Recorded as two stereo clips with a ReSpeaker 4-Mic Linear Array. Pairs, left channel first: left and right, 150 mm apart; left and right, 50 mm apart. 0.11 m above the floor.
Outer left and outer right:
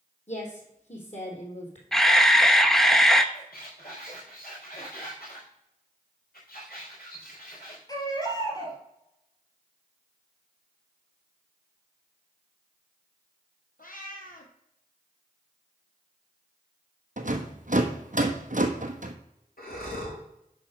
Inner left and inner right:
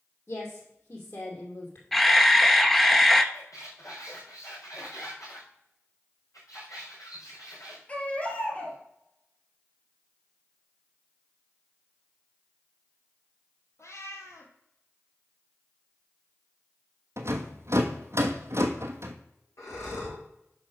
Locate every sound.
0.3 s a woman speaking: 50° left (ahead or behind), 3.5 m
1.9 s a camera shutter: centre (ahead or behind), 0.7 m
3.3 s a squeak: 85° left, 4.5 m
7.9 s a baby crying: 25° left (ahead or behind), 2 m
13.8 s a cat meowing: 70° left (ahead or behind), 1.6 m
17.2 s a rattle: 60° right (ahead or behind), 1.1 m
19.6 s breathing: 80° left, 4 m